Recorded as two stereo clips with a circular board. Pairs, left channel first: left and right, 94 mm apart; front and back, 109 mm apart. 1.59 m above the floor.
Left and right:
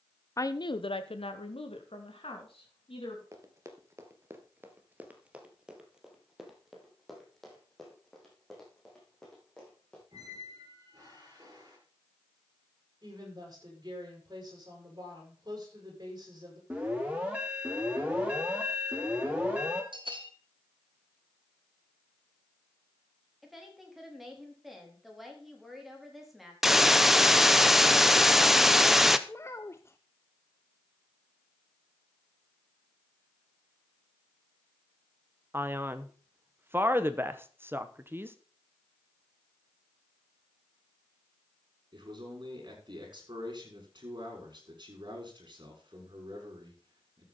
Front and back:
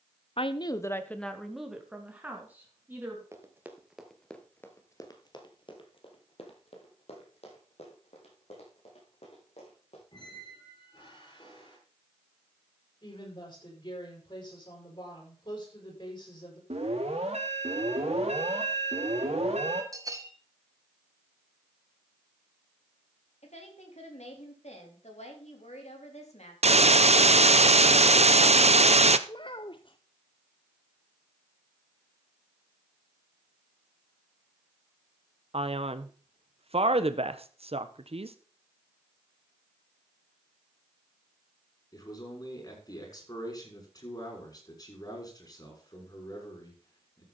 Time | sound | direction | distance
0.4 | a woman speaking | 30° left | 0.9 m
3.3 | running footsteps | 130° right | 2.0 m
10.1 | a squeak | 40° right | 8 m
13.0 | a woman speaking | 40° right | 7 m
16.7 | an alarm | 165° right | 3 m
19.9 | a bell | 120° right | 1.8 m
23.4 | a woman speaking | straight ahead | 4 m
26.6 | a hiss | 175° right | 0.7 m
29.3 | a child speaking | 30° left | 0.6 m
35.5 | a man speaking | 155° right | 0.9 m
41.9 | a man speaking | 55° right | 6 m